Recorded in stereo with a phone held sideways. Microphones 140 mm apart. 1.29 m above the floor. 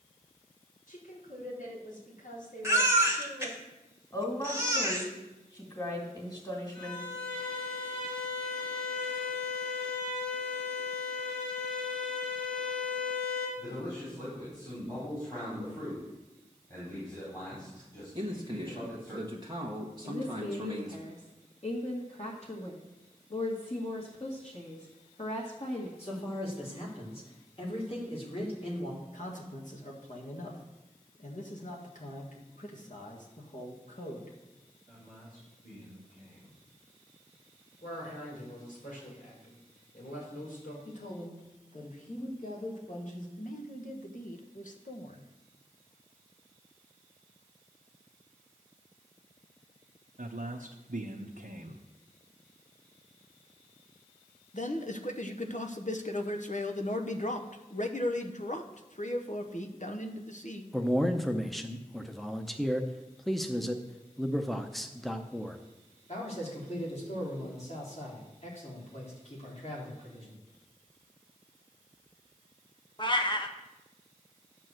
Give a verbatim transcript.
She concluded that it was because they were with... "Oh, my God!" she cried in astonishment. The delicious liquid soon bubbles round the fruit and leaves it at last just... In this condition, the tutao sometimes remains... England cracked her whip. Lord Seymour's post-chaise, harassed by an... So far as this happens, everything is writ in law. Consequences are plain enough. And this is not the time to criticize the whole code. At last, the end came. Squire Harrington was especially active, and left no stone. He told him that if he would gather the bunches, the man who did the deed was Thorn. At last, the end came. Then, as quick as you could toss the biscuit over its rail, the Nordby dropped, regularly dropped three or four feet down into the sea. For more information or to volunteer, please visit LibriVox dot org. Bowers has completed a storeroom on the south side. Excellent place to keep our traveling provisions.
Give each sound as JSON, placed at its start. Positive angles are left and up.
{"t": 0.9, "sound": "a woman speaking", "side_deg": 70, "distance_m": 4.0}
{"t": 2.6, "sound": "a baby crying", "side_deg": -20, "distance_m": 1.4}
{"t": 4.1, "sound": "a woman speaking", "side_deg": 30, "distance_m": 2.5}
{"t": 6.8, "sound": "a violin", "side_deg": 35, "distance_m": 4.5}
{"t": 13.6, "sound": "a man speaking", "side_deg": 25, "distance_m": 4.5}
{"t": 18.1, "sound": "a man speaking", "side_deg": -30, "distance_m": 1.2}
{"t": 20.0, "sound": "a woman speaking", "side_deg": 55, "distance_m": 2.0}
{"t": 26.0, "sound": "a man speaking", "side_deg": 45, "distance_m": 3.0}
{"t": 29.0, "sound": "a man speaking", "side_deg": 65, "distance_m": 1.7}
{"t": 34.9, "sound": "a man speaking", "side_deg": 55, "distance_m": 6.5}
{"t": 37.8, "sound": "a man speaking", "side_deg": 70, "distance_m": 4.5}
{"t": 40.9, "sound": "a woman speaking", "side_deg": 60, "distance_m": 3.0}
{"t": 43.4, "sound": "a woman speaking", "side_deg": 70, "distance_m": 1.2}
{"t": 50.2, "sound": "a man speaking", "side_deg": -85, "distance_m": 0.7}
{"t": 54.5, "sound": "a man speaking", "side_deg": 60, "distance_m": 0.9}
{"t": 60.7, "sound": "a man speaking", "side_deg": 0, "distance_m": 0.6}
{"t": 66.1, "sound": "a man speaking", "side_deg": 50, "distance_m": 3.0}
{"t": 73.0, "sound": "a cat meowing", "side_deg": 35, "distance_m": 0.8}